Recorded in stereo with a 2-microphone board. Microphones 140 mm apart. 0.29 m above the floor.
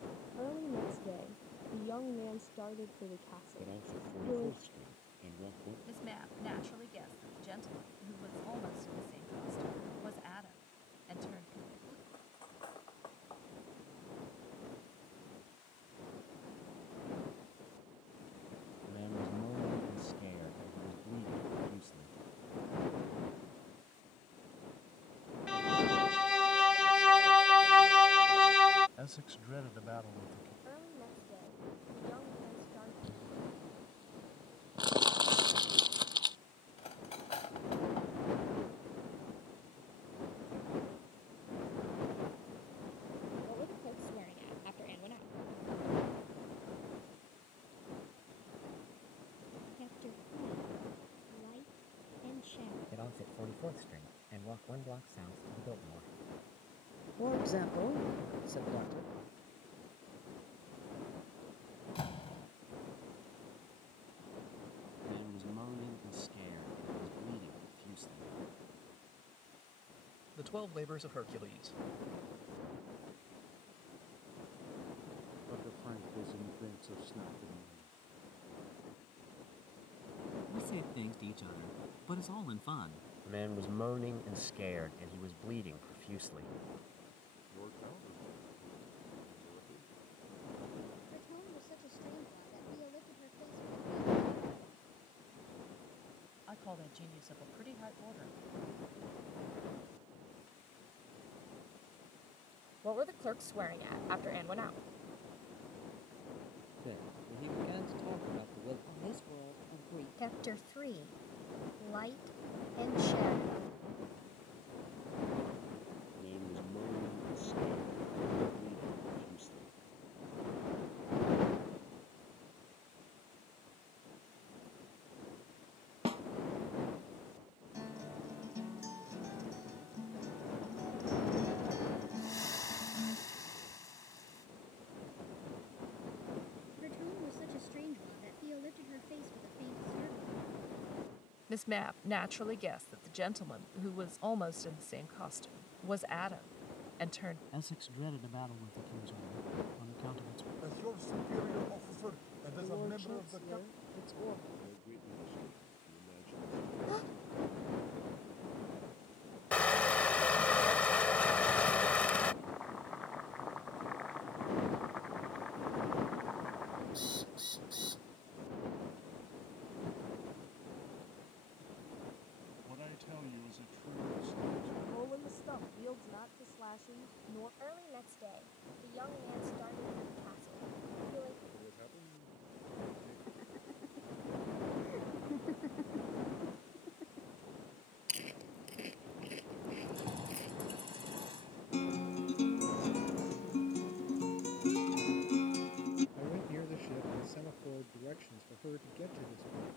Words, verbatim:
Early next day, the young man started for the castle. But also forty-fourth Street and what book? Miss Mapp naturally guessed that the gentleman, who was almost in the same costume, was Adam, and turned convicted. The man was moaning and scared, and he was bleeding profusely. Essex dreaded a battle with the king. Early next day, the young man started. What were the clerks swearing at after Anne went out? Chapter three, Light and Shadow. Get off at forty-fourth Street and walk one block south to Biltmore. For example, said the doctor. The man was moaning and scared, and he was bleeding profusely. The Twelve Labors of Hercules. Doctor Frank is in advance of snapping. We say things to each other, but it's all in fun. The man was moaning and scared, and he was bleeding profusely. Her tone was such a strange one that Thea lifted her face with a I call that genius of a pretty high order. What were the clerks swearing at after Anne went out? Then, when he began to talk about the wealth of this world of Greek. Chapter three, Light and Shadow. The man was moaning and scared, and bleeding profusely. Miss Mapp naturally guessed that the gentleman, who was almost in the same costume, was Adam, and turned. Essex dreaded a battle with the King's Army on account of its. As your superior officer and as a member of the camp, it's all. Nor early next day, the young man started for the castle, feeling. What happened? I went near the ship and semaphore directions for her to get to this point.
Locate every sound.
0.4 s a woman speaking: 20° left (ahead or behind)
3.6 s a man speaking: 80° right
5.9 s a woman speaking: centre (ahead or behind)
12.1 s cutlery clinking: 30° left (ahead or behind)
18.9 s a man speaking: 45° left (ahead or behind)
25.5 s a violin: 5° right (ahead or behind)
29.0 s a man speaking: 5° right (ahead or behind)
30.6 s a woman speaking: 10° right (ahead or behind)
33.0 s crumpling: 30° right (ahead or behind)
36.8 s cutlery clinking: 50° left (ahead or behind)
43.5 s a woman speaking: 80° left
49.8 s a woman speaking: 60° left (ahead or behind)
52.9 s a man speaking: 15° left (ahead or behind)
57.2 s a man speaking: 85° left
62.0 s a door slam: 45° left (ahead or behind)
65.0 s a man speaking: 40° right (ahead or behind)
70.4 s a man speaking: 5° right (ahead or behind)
75.5 s a man speaking: 30° right (ahead or behind)
80.5 s a man speaking: 40° left (ahead or behind)
83.2 s a man speaking: 10° right (ahead or behind)
87.5 s a man speaking: 50° left (ahead or behind)
91.1 s a woman speaking: 70° left (ahead or behind)
96.5 s a woman speaking: 5° right (ahead or behind)
102.8 s a woman speaking: 25° right (ahead or behind)
106.8 s a man speaking: 35° right (ahead or behind)
108.9 s a woman speaking: 75° left (ahead or behind)
110.2 s a woman speaking: 30° left (ahead or behind)
116.2 s a man speaking: 45° left (ahead or behind)
126.0 s a snare drum: 45° right (ahead or behind)
127.7 s a guitar: 20° right (ahead or behind)
132.2 s a splash: 25° left (ahead or behind)
136.8 s a woman speaking: 70° right (ahead or behind)
141.5 s a woman speaking: 5° left (ahead or behind)
147.5 s a man speaking: 40° left (ahead or behind)
150.6 s a man speaking: 20° right (ahead or behind)
152.6 s a woman speaking: 80° left
154.6 s a man speaking: 55° left (ahead or behind)
156.9 s a gasp: 45° left (ahead or behind)
159.5 s crushing: 10° left (ahead or behind)
162.4 s boiling: centre (ahead or behind)
166.9 s a drill: 35° right (ahead or behind)
172.7 s a man speaking: 45° right (ahead or behind)
174.8 s a woman speaking: 40° left (ahead or behind)
177.6 s a woman speaking: 25° right (ahead or behind)
181.4 s a man speaking: 80° left
183.3 s laughter: 15° left (ahead or behind)
188.1 s chewing: 65° right (ahead or behind)
189.8 s keys jangling: 40° right (ahead or behind)
191.7 s a guitar: 55° left (ahead or behind)
196.2 s a man speaking: 70° left (ahead or behind)